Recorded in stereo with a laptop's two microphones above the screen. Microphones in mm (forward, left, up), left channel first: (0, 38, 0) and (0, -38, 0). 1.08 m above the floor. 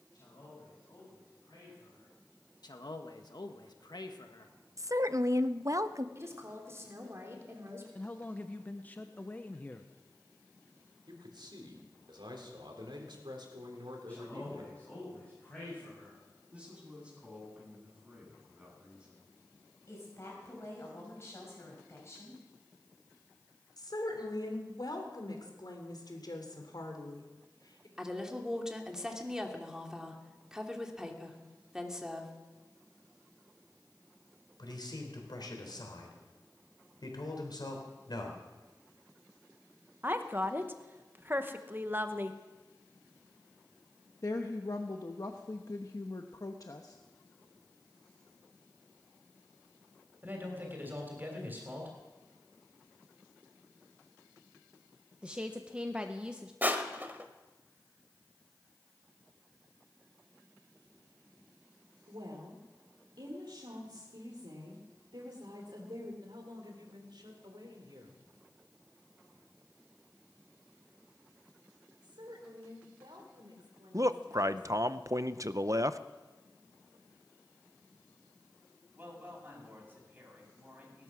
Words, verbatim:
Shall always, always pray for her. Shall always, always pray for her. Certainly, and welcome. It is called the Snow White and Rose. And how long have you been shut away in here? You could see, as I saw, the night express going north as Shall always, always pray for her. This is what it's called being afraid without reason. Is that the way a woman shows her affection? Certainly, and welcome, exclaimed Mister Joseph heartily. Add a little water and set in the oven a half hour, covered with paper, then serve. But he seemed to brush it aside. He told himself, no. I've got it. Perfectly lovely. There he rumbled a roughly good-humored protest. But I don't think it is altogether his fault. The shades obtained by the use of... Well, in the Champs-Élysées, there resides a very... And how long have you been shut away in here? Look, cried Tom, pointing to the left. Well, well, my lord, said Harry, more uneasily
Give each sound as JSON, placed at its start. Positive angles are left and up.
{"t": 0.1, "sound": "a man speaking", "side_deg": 55, "distance_m": 7.5}
{"t": 2.6, "sound": "a man speaking", "side_deg": 65, "distance_m": 1.6}
{"t": 4.8, "sound": "a woman speaking", "side_deg": -45, "distance_m": 0.8}
{"t": 6.2, "sound": "a woman speaking", "side_deg": -35, "distance_m": 3.0}
{"t": 8.0, "sound": "a man speaking", "side_deg": 20, "distance_m": 0.8}
{"t": 11.1, "sound": "a man speaking", "side_deg": -80, "distance_m": 3.5}
{"t": 14.1, "sound": "a man speaking", "side_deg": 20, "distance_m": 8.5}
{"t": 16.5, "sound": "a man speaking", "side_deg": -15, "distance_m": 9.5}
{"t": 19.9, "sound": "a woman speaking", "side_deg": 35, "distance_m": 5.0}
{"t": 23.8, "sound": "a woman speaking", "side_deg": 60, "distance_m": 3.5}
{"t": 28.0, "sound": "a woman speaking", "side_deg": -10, "distance_m": 2.5}
{"t": 34.6, "sound": "a man speaking", "side_deg": 65, "distance_m": 3.5}
{"t": 40.0, "sound": "a woman speaking", "side_deg": -25, "distance_m": 0.9}
{"t": 44.2, "sound": "a woman speaking", "side_deg": 50, "distance_m": 1.0}
{"t": 50.2, "sound": "a man speaking", "side_deg": -25, "distance_m": 3.0}
{"t": 55.2, "sound": "a woman speaking", "side_deg": -15, "distance_m": 0.6}
{"t": 56.6, "sound": "crushing", "side_deg": -25, "distance_m": 1.5}
{"t": 62.1, "sound": "a woman speaking", "side_deg": -80, "distance_m": 2.5}
{"t": 66.2, "sound": "a man speaking", "side_deg": -70, "distance_m": 3.5}
{"t": 72.0, "sound": "a woman speaking", "side_deg": -80, "distance_m": 4.0}
{"t": 73.9, "sound": "a man speaking", "side_deg": -45, "distance_m": 0.6}
{"t": 78.9, "sound": "a woman speaking", "side_deg": -25, "distance_m": 8.5}